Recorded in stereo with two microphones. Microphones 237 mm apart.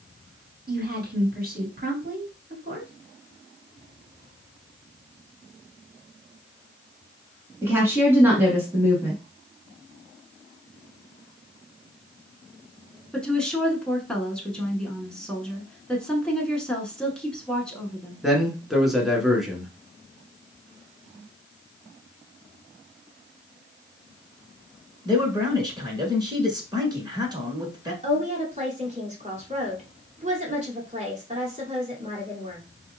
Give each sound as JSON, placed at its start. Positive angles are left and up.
{"t": 0.7, "sound": "a woman speaking", "side_deg": -40, "distance_m": 1.6}
{"t": 7.6, "sound": "a woman speaking", "side_deg": -10, "distance_m": 1.2}
{"t": 13.1, "sound": "a woman speaking", "side_deg": 5, "distance_m": 1.1}
{"t": 18.2, "sound": "a man speaking", "side_deg": 0, "distance_m": 1.2}
{"t": 25.1, "sound": "a man speaking", "side_deg": -15, "distance_m": 1.2}
{"t": 28.0, "sound": "a woman speaking", "side_deg": -30, "distance_m": 1.5}